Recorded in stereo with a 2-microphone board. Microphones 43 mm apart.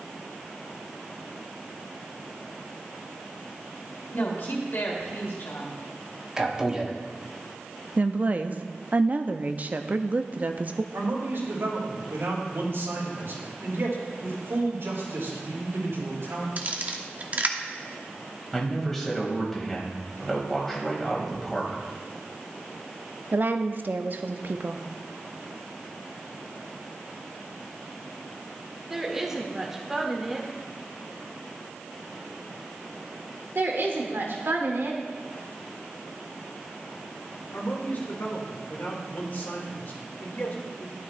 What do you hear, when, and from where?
4.1 s a woman speaking: 65° left (ahead or behind), 3 m
6.4 s a man speaking: 20° right (ahead or behind), 1.6 m
8.0 s a woman speaking: 40° right (ahead or behind), 0.6 m
10.9 s a man speaking: 75° right (ahead or behind), 4 m
16.6 s a camera shutter: 40° right (ahead or behind), 1.0 m
18.5 s a man speaking: 5° left (ahead or behind), 3.5 m
23.3 s a woman speaking: 50° right (ahead or behind), 0.7 m
28.9 s a woman speaking: 10° right (ahead or behind), 1.7 m
33.5 s a woman speaking: 65° right (ahead or behind), 1.7 m
37.5 s a man speaking: 50° left (ahead or behind), 3 m